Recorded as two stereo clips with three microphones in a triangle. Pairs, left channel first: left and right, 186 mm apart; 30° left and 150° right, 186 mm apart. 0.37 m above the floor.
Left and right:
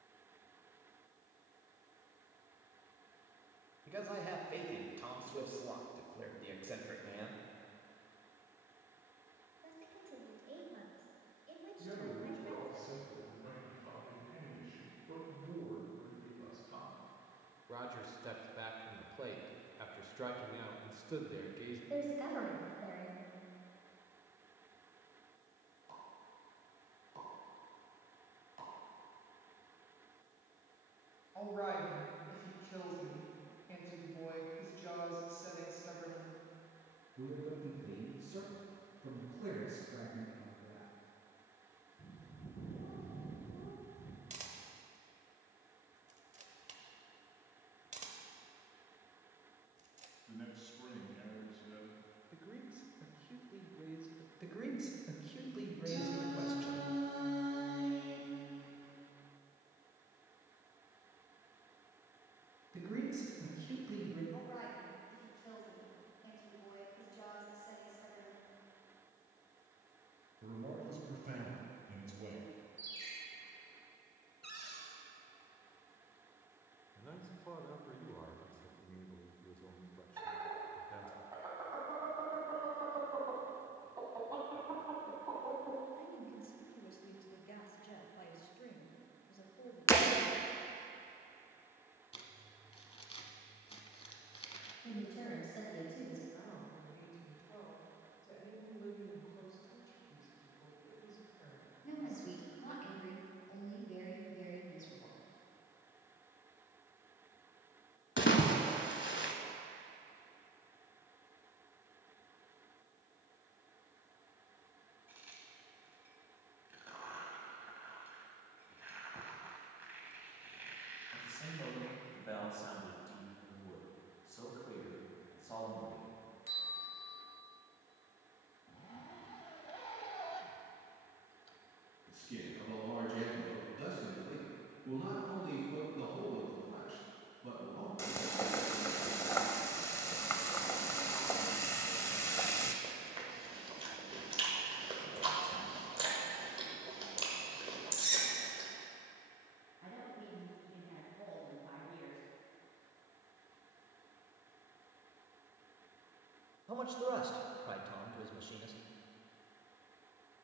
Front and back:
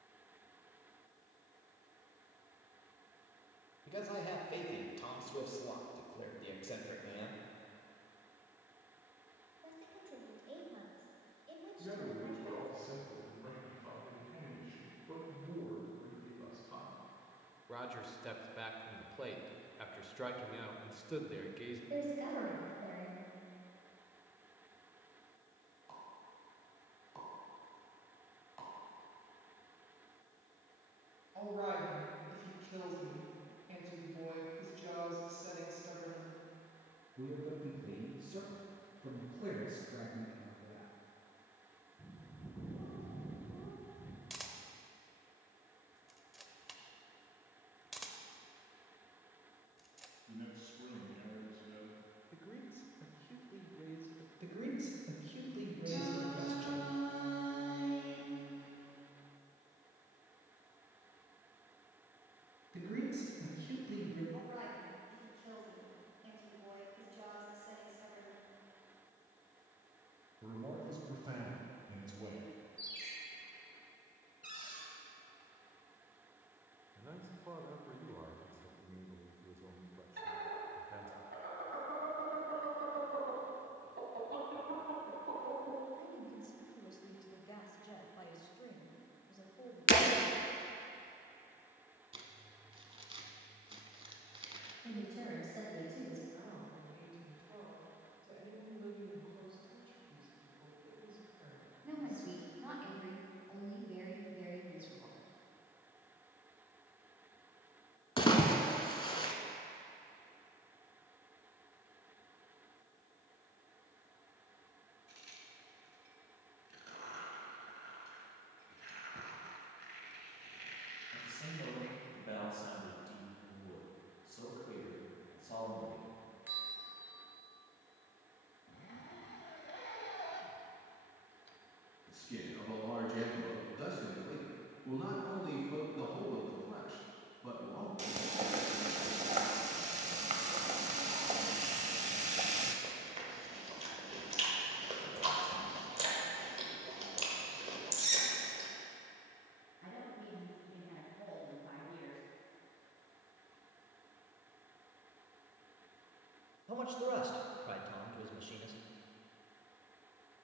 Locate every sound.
3.9 s a man speaking: 15° right, 1.2 m
9.6 s a woman speaking: 95° right, 1.3 m
11.8 s a man speaking: 65° right, 3 m
17.7 s a man speaking: 65° right, 0.9 m
21.9 s a woman speaking: 175° right, 2 m
25.9 s a pop: 60° right, 3 m
31.4 s a woman speaking: 165° left, 2.5 m
37.2 s a man speaking: 110° right, 3 m
42.0 s a bird: 105° left, 2 m
44.3 s a camera shutter: 60° right, 0.8 m
50.3 s a man speaking: straight behind, 1.8 m
52.3 s a man speaking: 25° right, 0.9 m
54.4 s a man speaking: 175° right, 1.6 m
55.9 s singing: 65° right, 3 m
62.7 s a man speaking: 160° right, 3 m
64.3 s a woman speaking: 155° left, 2 m
70.4 s a man speaking: 90° right, 1.8 m
72.8 s a ringtone: 15° left, 2.5 m
74.4 s a cupboard door: 70° left, 1.0 m
77.0 s a man speaking: 160° left, 0.9 m
80.2 s laughter: 160° right, 2.5 m
86.0 s a woman speaking: 90° left, 1.2 m
89.9 s breaking glass: 15° left, 1.0 m
92.1 s crumpling: 150° left, 0.8 m
94.8 s a woman speaking: 140° left, 2 m
96.3 s a woman speaking: 155° left, 2.5 m
101.8 s a woman speaking: 130° left, 2.5 m
108.2 s a splash: 90° left, 0.7 m
115.1 s a crack: 170° right, 1.0 m
121.1 s a man speaking: 20° left, 2 m
126.5 s a bell: 75° right, 1.1 m
128.7 s a zipper: 35° left, 0.6 m
132.1 s a man speaking: 60° right, 2.5 m
138.0 s frying: 165° left, 0.6 m
142.8 s chewing: 130° right, 1.3 m
149.8 s a woman speaking: 140° right, 2.5 m
156.7 s a man speaking: 145° right, 1.0 m